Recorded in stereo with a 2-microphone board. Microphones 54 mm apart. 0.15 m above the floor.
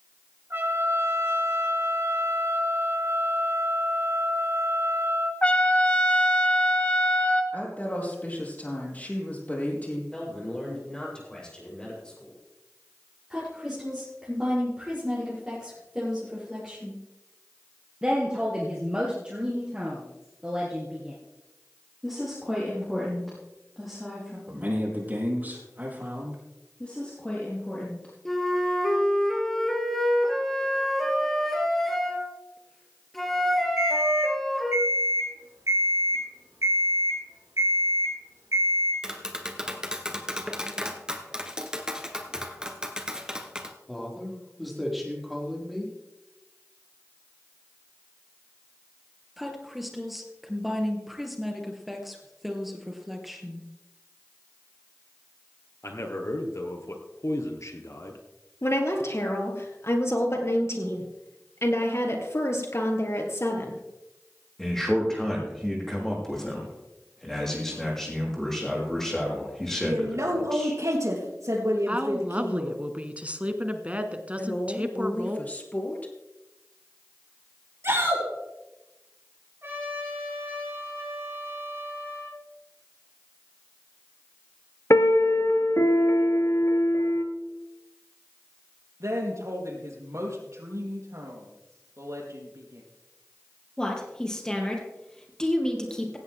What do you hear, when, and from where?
0.5 s a trumpet: 45° right (ahead or behind), 1.8 m
5.4 s a trumpet: 20° left (ahead or behind), 1.3 m
7.5 s a woman speaking: 25° left (ahead or behind), 4.5 m
10.1 s a man speaking: 15° left (ahead or behind), 7.5 m
13.3 s a woman speaking: 5° right (ahead or behind), 7 m
18.0 s a woman speaking: 15° right (ahead or behind), 2.5 m
22.0 s a woman speaking: centre (ahead or behind), 6 m
24.5 s a man speaking: 30° right (ahead or behind), 5 m
26.8 s a woman speaking: 20° left (ahead or behind), 4.5 m
28.2 s a flute: 5° left (ahead or behind), 2.5 m
33.8 s an alarm clock: 65° right (ahead or behind), 6.5 m
39.0 s tapping: 15° right (ahead or behind), 1.4 m
43.9 s a man speaking: centre (ahead or behind), 5 m
49.4 s a woman speaking: centre (ahead or behind), 3 m
55.8 s a man speaking: 60° left (ahead or behind), 2.5 m
58.6 s a woman speaking: 50° left (ahead or behind), 2.5 m
64.6 s a man speaking: 5° left (ahead or behind), 6 m
69.8 s a woman speaking: 65° right (ahead or behind), 3.5 m
71.9 s a woman speaking: 25° right (ahead or behind), 1.3 m
74.4 s a woman speaking: 25° left (ahead or behind), 3 m
77.8 s a shout: 50° right (ahead or behind), 4 m
79.6 s a trumpet: 45° right (ahead or behind), 6 m
84.9 s a piano: 60° left (ahead or behind), 1.3 m
89.0 s a woman speaking: 65° right (ahead or behind), 4.5 m
93.8 s a woman speaking: 10° left (ahead or behind), 3.5 m